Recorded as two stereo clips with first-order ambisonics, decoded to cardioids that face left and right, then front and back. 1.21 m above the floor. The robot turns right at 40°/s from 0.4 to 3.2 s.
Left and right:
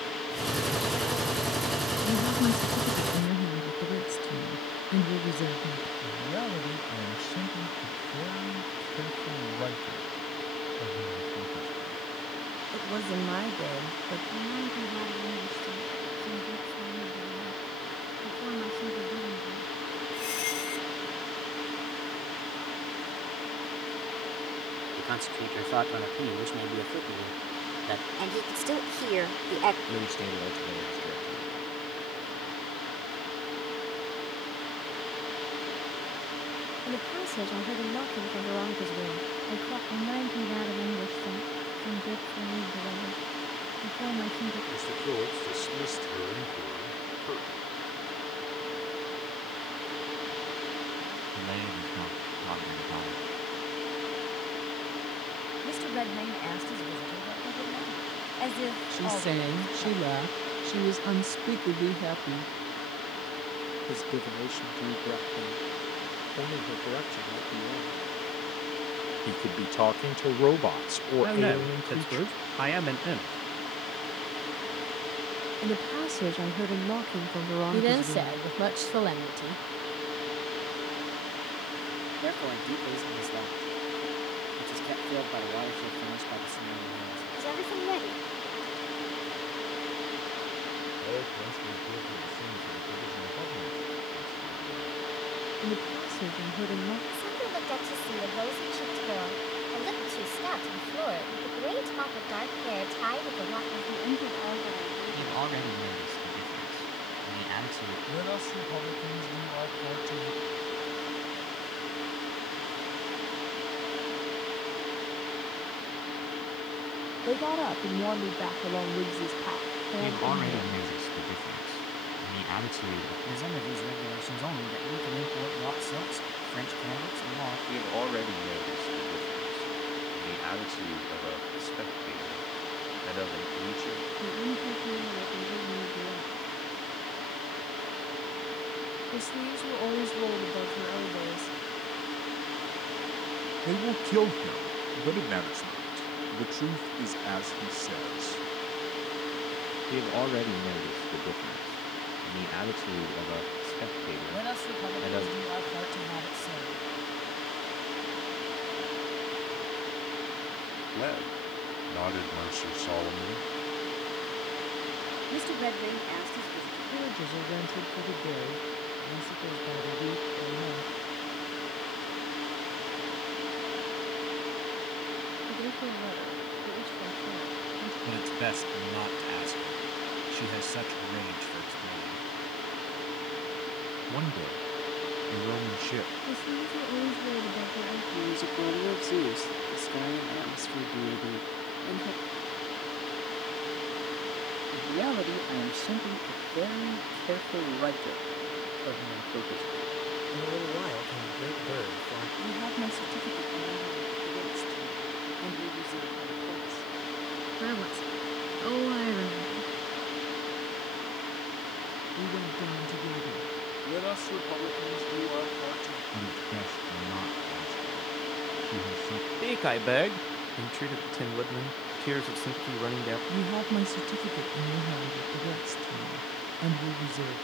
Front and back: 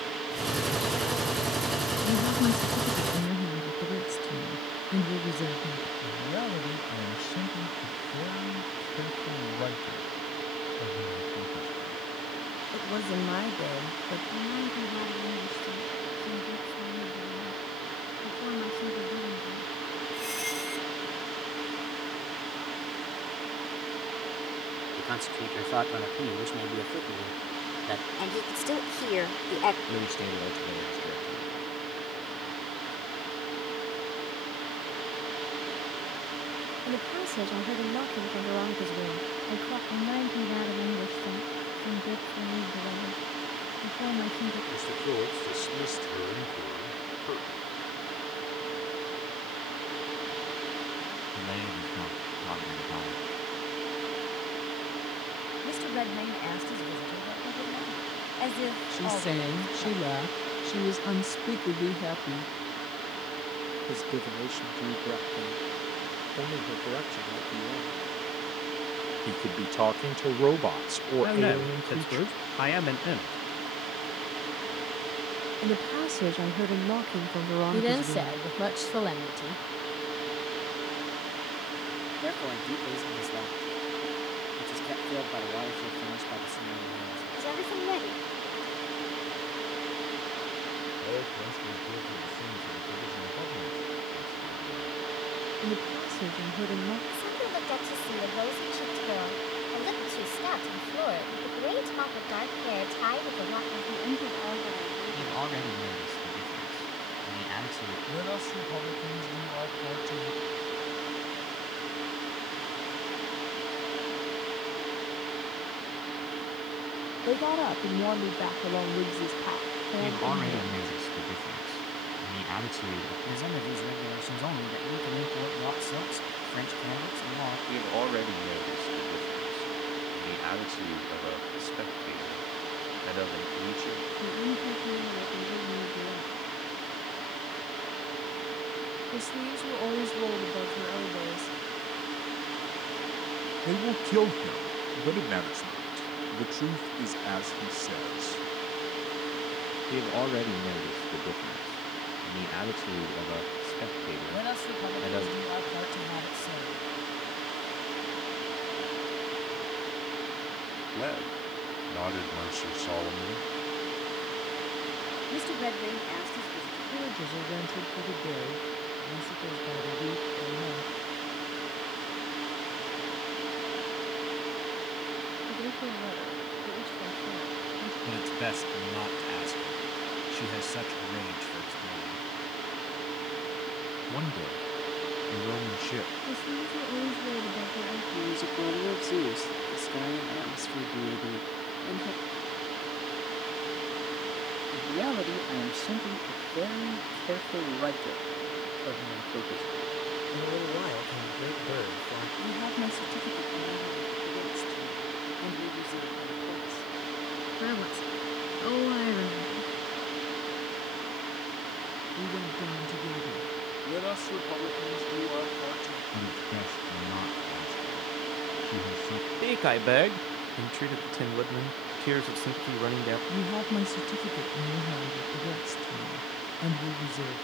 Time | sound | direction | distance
2.0 | a woman speaking | 25° left | ?
6.0 | a man speaking | 30° left | ?
12.7 | a woman speaking | 30° right | ?
14.3 | a woman speaking | 15° right | ?
20.1 | a squeak | 85° left | ?
25.0 | a man speaking | 120° right | ?
28.2 | a woman speaking | 50° right | ?
29.9 | a man speaking | 30° left | ?
36.9 | a woman speaking | 165° left | ?
39.9 | a woman speaking | 15° right | ?
44.7 | a man speaking | 25° left | ?
51.4 | a man speaking | 60° right | ?
55.6 | a woman speaking | 30° left | ?
58.9 | a woman speaking | 70° right | ?
63.9 | a man speaking | 125° left | ?
69.3 | a man speaking | 115° left | ?
71.2 | a man speaking | 25° right | ?
75.6 | a woman speaking | 160° right | ?
77.7 | a woman speaking | 90° right | ?
82.2 | a man speaking | 90° right | ?
87.4 | a woman speaking | 45° left | ?
91.0 | a man speaking | 35° left | ?
95.6 | a woman speaking | 135° left | ?
97.1 | a woman speaking | 10° right | ?
103.7 | a woman speaking | 85° left | ?
105.1 | a man speaking | 80° right | ?
108.1 | a man speaking | 70° left | ?
117.3 | a woman speaking | 15° left | ?
120.0 | a man speaking | 85° left | ?
123.2 | a man speaking | 5° left | ?
127.7 | a man speaking | 170° left | ?
134.2 | a woman speaking | 15° right | ?
139.1 | a woman speaking | 115° left | ?
143.7 | a man speaking | 140° right | ?
149.9 | a man speaking | 50° left | ?
154.3 | a man speaking | straight ahead | ?
160.9 | a man speaking | 80° left | ?
165.3 | a woman speaking | 70° right | ?
166.9 | a woman speaking | 75° left | ?
175.5 | a woman speaking | 120° right | ?
178.1 | a man speaking | 90° right | ?
184.1 | a man speaking | 70° right | ?
186.3 | a woman speaking | 75° left | ?
188.1 | a woman speaking | 60° left | ?
194.7 | a man speaking | 115° right | ?
200.3 | a man speaking | 20° left | ?
202.4 | a woman speaking | 10° right | ?
207.6 | a woman speaking | 25° right | ?
212.2 | a woman speaking | 90° left | ?
213.8 | a man speaking | 55° left | ?
216.1 | a man speaking | straight ahead | ?
219.4 | a man speaking | straight behind | ?
223.3 | a woman speaking | 60° right | ?